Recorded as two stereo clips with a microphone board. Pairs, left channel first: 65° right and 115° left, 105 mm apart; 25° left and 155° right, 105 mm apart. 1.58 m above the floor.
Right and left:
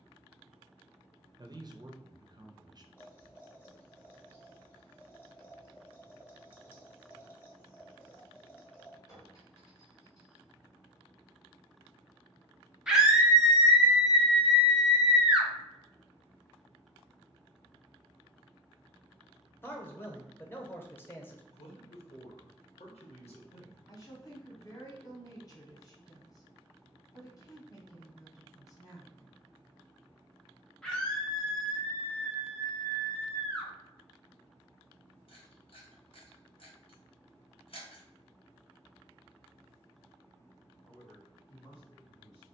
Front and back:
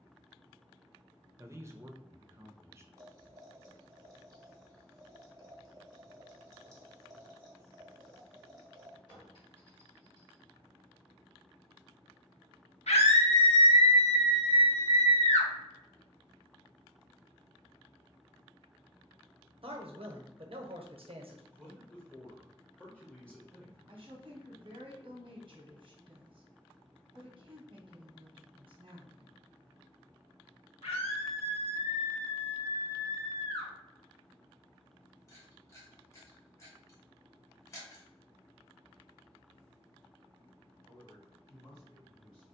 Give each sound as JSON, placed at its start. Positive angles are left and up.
{"t": 1.4, "sound": "a man speaking", "azimuth_deg": 145, "distance_m": 0.5}
{"t": 3.0, "sound": "boiling", "azimuth_deg": -125, "distance_m": 1.2}
{"t": 9.1, "sound": "a clink", "azimuth_deg": -15, "distance_m": 1.9}
{"t": 12.9, "sound": "a scream", "azimuth_deg": 30, "distance_m": 1.0}
{"t": 19.6, "sound": "a man speaking", "azimuth_deg": -135, "distance_m": 0.8}
{"t": 21.5, "sound": "a man speaking", "azimuth_deg": -55, "distance_m": 1.2}
{"t": 23.9, "sound": "a woman speaking", "azimuth_deg": -125, "distance_m": 0.9}
{"t": 30.8, "sound": "a scream", "azimuth_deg": 15, "distance_m": 1.2}
{"t": 35.3, "sound": "a camera shutter", "azimuth_deg": -40, "distance_m": 1.3}
{"t": 40.8, "sound": "a man speaking", "azimuth_deg": -15, "distance_m": 2.0}